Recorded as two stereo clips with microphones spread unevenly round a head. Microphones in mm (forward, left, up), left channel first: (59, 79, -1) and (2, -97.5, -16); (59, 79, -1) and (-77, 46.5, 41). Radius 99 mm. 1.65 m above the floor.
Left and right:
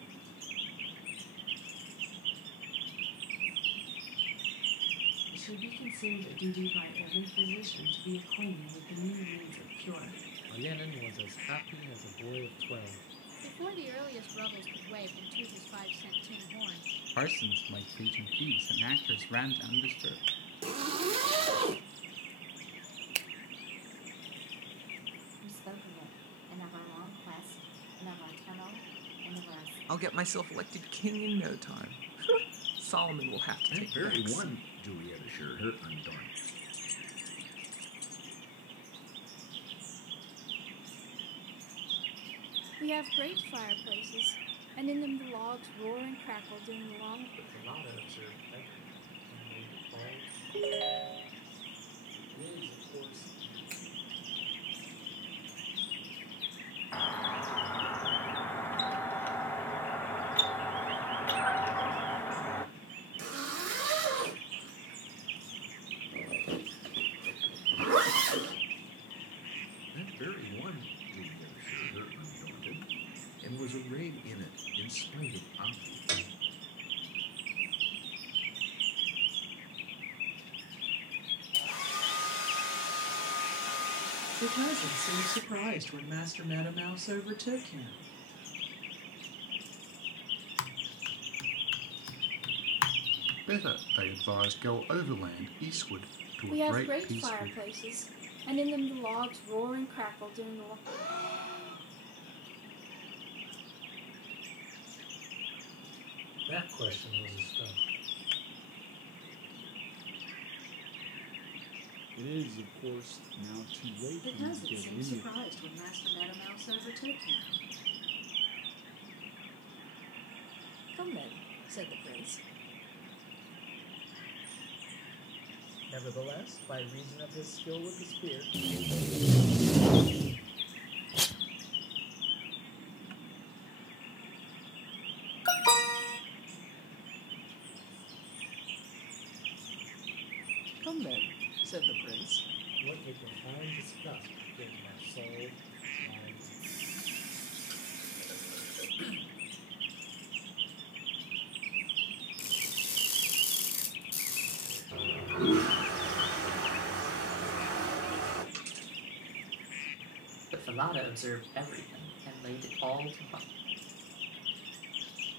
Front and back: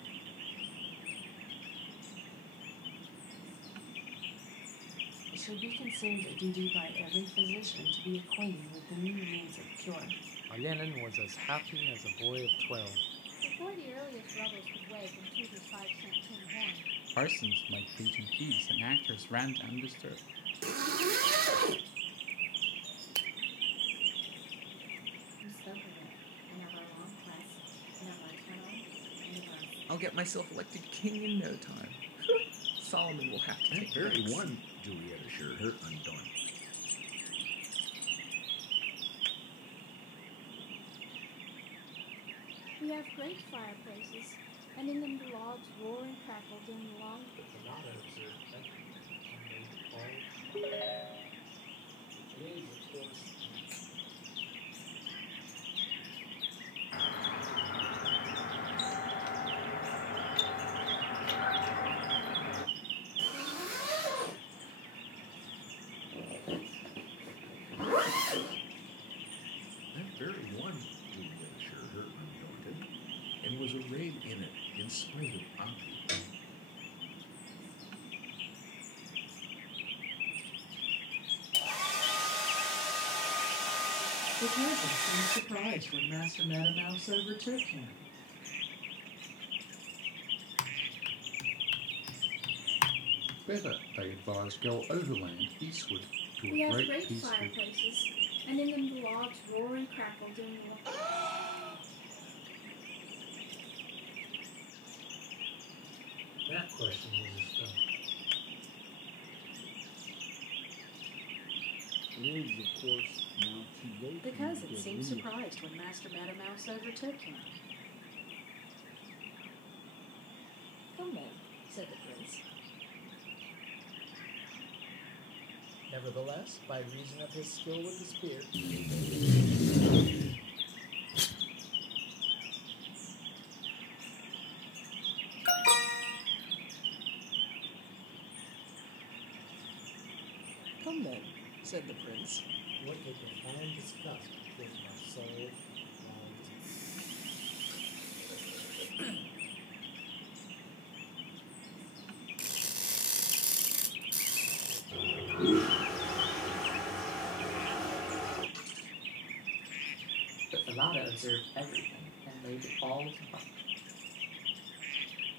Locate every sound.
5.3 s a woman speaking: 85° left, 3.5 m
10.5 s a man speaking: 120° left, 0.8 m
13.4 s a woman speaking: 75° right, 1.3 m
17.2 s a man speaking: 40° left, 1.1 m
20.6 s a zipper: 175° right, 1.0 m
23.1 s a finger snap: 145° right, 0.5 m
25.4 s a woman speaking: 50° right, 4 m
29.9 s a woman speaking: 140° right, 0.7 m
33.7 s a man speaking: 45° left, 1.4 m
36.4 s keys jangling: 115° left, 0.6 m
42.8 s a woman speaking: 65° right, 0.7 m
47.4 s a man speaking: 60° right, 7 m
50.5 s a ringtone: 80° right, 1.2 m
52.3 s a man speaking: 75° right, 5.5 m
53.7 s a finger snap: 60° right, 3.5 m
56.9 s a doorbell: 10° right, 1.3 m
63.2 s a zipper: 85° right, 3.5 m
69.9 s a man speaking: 40° left, 1.7 m
76.1 s a piano: 40° right, 4 m
81.5 s a hair dryer: 105° left, 4 m
84.4 s a woman speaking: 65° right, 3.5 m
90.6 s typing on a keyboard: 55° left, 0.6 m
93.5 s a man speaking: 105° right, 1.3 m
96.5 s a woman speaking: 40° right, 3 m
100.8 s a gasp: 115° left, 3 m
106.5 s a man speaking: 65° right, 5 m
112.2 s a man speaking: 110° right, 0.8 m
114.2 s a woman speaking: 95° left, 4 m
120.9 s a woman speaking: 60° right, 1.7 m
125.9 s a man speaking: 145° left, 1.5 m
128.5 s tape being pulled: 15° right, 0.6 m
135.4 s an alarm: straight ahead, 2.5 m
140.8 s a woman speaking: 160° left, 0.9 m
142.8 s a man speaking: 35° left, 2.5 m
146.6 s a running tap: 60° right, 6 m
149.0 s throat clearing: 95° left, 1.1 m
152.4 s crushing: 125° left, 2.5 m
154.9 s a toilet flushing: 75° right, 7 m
158.5 s a dropped coin: 55° right, 5 m
160.5 s a man speaking: 65° right, 4.5 m